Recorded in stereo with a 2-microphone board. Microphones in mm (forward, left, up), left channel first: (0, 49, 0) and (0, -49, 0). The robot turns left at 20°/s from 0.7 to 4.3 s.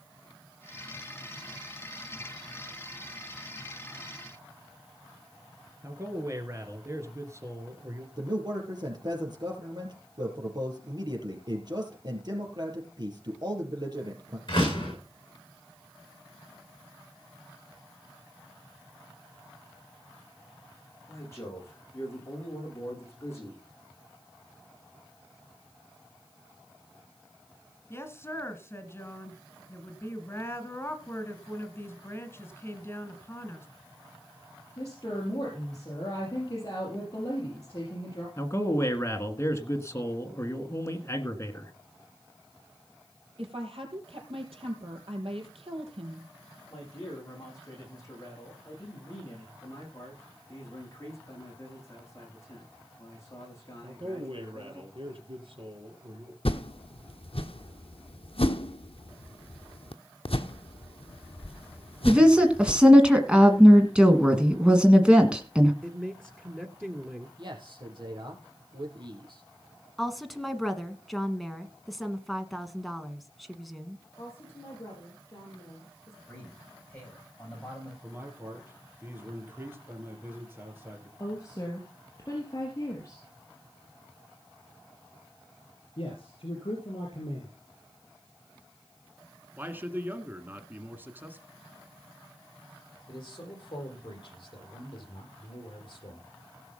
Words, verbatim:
Now go away, rattle. There's good soul. Or you... The new workers' and peasants' government will propose immediately a just and democratic peace to all the belligerent countries. By Jove, you're the only one aboard that's busy. Yes, sir, said John. It would be rather awkward if one of these branches came down upon us. Mister Morton, sir, I think is out with the ladies, taking a drive. Now go away, rattle. There's good soul, or you'll only aggravate her. If I hadn't kept my temper, I may have killed him. My dear, remonstrated Mister Rattle, I didn't read him. For my part, these were increased by my visits outside the tent. When I saw the sky... Now go away, rattle. There's good soul, or you'll... The visit of Senator Abner Dilworthy was an event in... It makes connecting link. Yes, said Zadok, with ease. Also to my brother, John Merritt, the sum of five thousand dollars, she resumed. Also to my brother, John Merritt. Green, pale, on the bottom of... For my part, these were increased by my visits outside the... Oh, sir, twenty-five years. Yes, to recruit from our command. Why should the younger not be more successful? It is so full of breaches that one does not know where to swim.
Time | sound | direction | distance
5.8 | a man speaking | 30° right (ahead or behind) | 2.5 m
8.2 | a man speaking | 45° right (ahead or behind) | 4 m
14.5 | a door slam | 50° left (ahead or behind) | 8.5 m
21.1 | a man speaking | 25° left (ahead or behind) | 8.5 m
27.9 | a woman speaking | 25° left (ahead or behind) | 1.7 m
34.8 | a woman speaking | 35° left (ahead or behind) | 5 m
38.4 | a man speaking | 25° left (ahead or behind) | 1.7 m
43.4 | a woman speaking | 70° right (ahead or behind) | 3.5 m
46.7 | a man speaking | 35° left (ahead or behind) | 7 m
49.6 | a man speaking | 30° left (ahead or behind) | 9 m
53.8 | a man speaking | 60° right (ahead or behind) | 3.5 m
56.5 | a whoosh | 75° left (ahead or behind) | 0.9 m
62.0 | a woman speaking | 10° right (ahead or behind) | 1.6 m
65.8 | a man speaking | 20° right (ahead or behind) | 1.4 m
67.4 | a man speaking | 50° right (ahead or behind) | 4 m
70.0 | a woman speaking | centre (ahead or behind) | 1.2 m
74.2 | a woman speaking | 30° left (ahead or behind) | 5 m
76.2 | a man speaking | 15° left (ahead or behind) | 7 m
78.0 | a man speaking | 20° right (ahead or behind) | 4 m
81.2 | a woman speaking | 30° left (ahead or behind) | 3 m
86.0 | a man speaking | 65° left (ahead or behind) | 4.5 m
89.6 | a man speaking | 20° right (ahead or behind) | 1.4 m
93.1 | a man speaking | 50° left (ahead or behind) | 6 m